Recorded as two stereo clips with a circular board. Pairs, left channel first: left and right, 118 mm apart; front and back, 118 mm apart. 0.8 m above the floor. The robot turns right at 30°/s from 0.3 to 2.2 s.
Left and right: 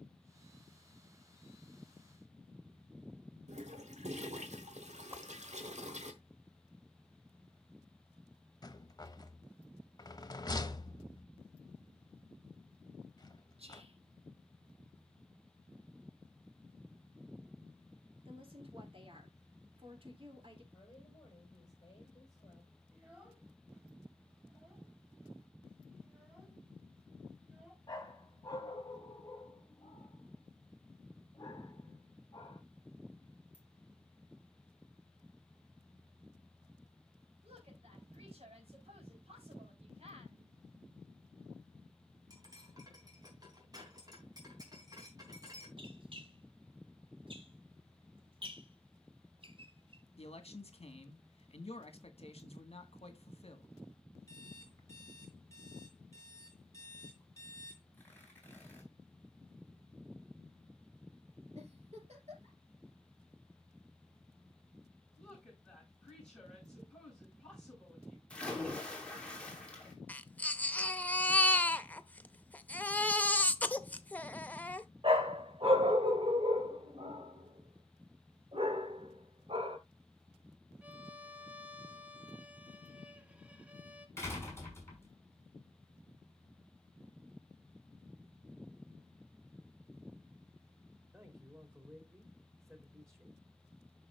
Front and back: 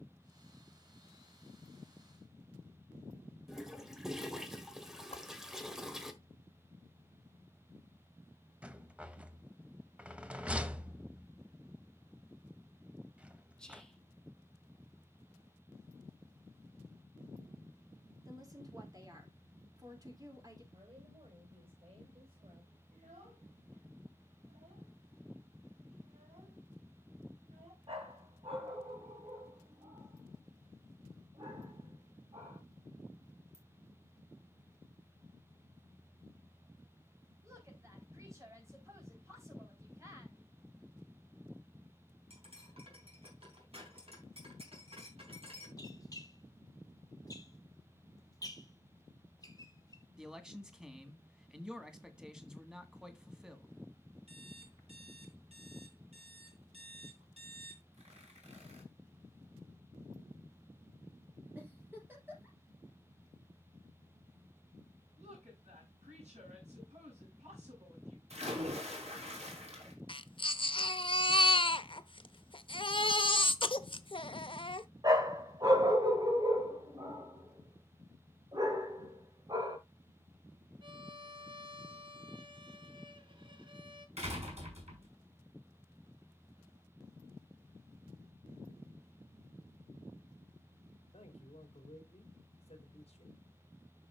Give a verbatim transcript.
Then listen to what they are. For to you I give early in the morning he is vain and slow. No. Look at that creature and suppose it possible if you can. The elections came, and your expectations were not quite fulfilled. Look at that creature and suppose it possible if you Thank you, Uncle Wiggily, said the beach tree.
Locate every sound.
3.5 s a toilet flushing: 95° right, 1.4 m
5.1 s a whoosh: 20° right, 1.6 m
8.6 s a rattle: 105° left, 0.7 m
13.6 s whispering: 80° right, 1.9 m
18.2 s a woman speaking: 125° right, 2.5 m
20.7 s a woman speaking: 145° left, 5 m
22.9 s a child speaking: 170° right, 4 m
27.9 s a dog barking: 145° left, 1.8 m
33.5 s a ringtone: 165° left, 7 m
37.4 s a woman speaking: 115° right, 4.5 m
42.3 s cutlery clinking: 145° right, 3.5 m
45.8 s a squeak: 55° right, 1.3 m
50.2 s a man speaking: 100° left, 1.6 m
54.3 s an alarm clock: 150° left, 2.5 m
57.9 s tearing paper: 165° left, 4 m
61.5 s a giggle: 105° right, 4 m
65.2 s a woman speaking: 175° left, 8 m
68.3 s a splash: 170° left, 3 m
70.1 s a baby crying: 20° left, 0.6 m
75.0 s a dog barking: 125° right, 1.7 m
80.8 s a violin: 165° right, 1.2 m
84.2 s a door slam: 160° left, 6 m
91.1 s a man speaking: 25° right, 2.5 m